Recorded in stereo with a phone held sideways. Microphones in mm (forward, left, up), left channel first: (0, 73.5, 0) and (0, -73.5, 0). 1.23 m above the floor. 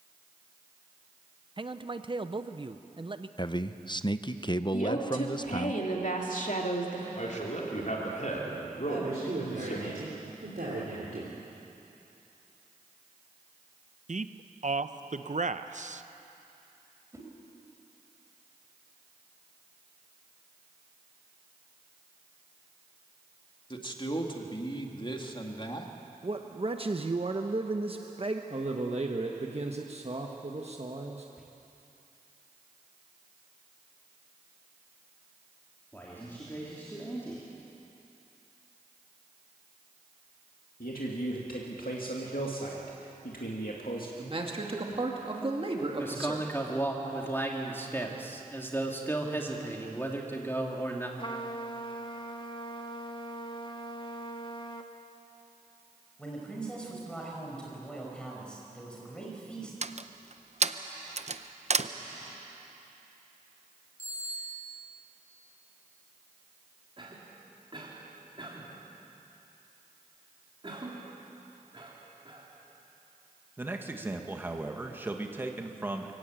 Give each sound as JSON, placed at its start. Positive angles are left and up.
{"t": 1.6, "sound": "a man speaking", "side_deg": -35, "distance_m": 0.7}
{"t": 3.4, "sound": "a man speaking", "side_deg": 30, "distance_m": 0.7}
{"t": 4.7, "sound": "a woman speaking", "side_deg": 60, "distance_m": 2.5}
{"t": 7.2, "sound": "a man speaking", "side_deg": 55, "distance_m": 3.5}
{"t": 8.9, "sound": "a man speaking", "side_deg": -80, "distance_m": 3.0}
{"t": 14.1, "sound": "a man speaking", "side_deg": -55, "distance_m": 0.7}
{"t": 17.1, "sound": "a whoosh", "side_deg": -20, "distance_m": 3.0}
{"t": 23.7, "sound": "a man speaking", "side_deg": 35, "distance_m": 1.9}
{"t": 26.2, "sound": "a man speaking", "side_deg": -40, "distance_m": 0.8}
{"t": 28.5, "sound": "a man speaking", "side_deg": -45, "distance_m": 1.3}
{"t": 31.4, "sound": "whispering", "side_deg": -5, "distance_m": 3.5}
{"t": 35.9, "sound": "a man speaking", "side_deg": 15, "distance_m": 3.0}
{"t": 40.8, "sound": "a man speaking", "side_deg": 80, "distance_m": 2.0}
{"t": 44.2, "sound": "a man speaking", "side_deg": -40, "distance_m": 2.5}
{"t": 46.0, "sound": "a man speaking", "side_deg": 15, "distance_m": 2.5}
{"t": 51.2, "sound": "a trumpet", "side_deg": 30, "distance_m": 1.1}
{"t": 56.2, "sound": "a man speaking", "side_deg": 5, "distance_m": 5.5}
{"t": 59.8, "sound": "a door slam", "side_deg": -50, "distance_m": 0.6}
{"t": 64.0, "sound": "a bicycle bell", "side_deg": 20, "distance_m": 9.0}
{"t": 67.0, "sound": "a cough", "side_deg": -35, "distance_m": 3.0}
{"t": 73.6, "sound": "a man speaking", "side_deg": -15, "distance_m": 1.6}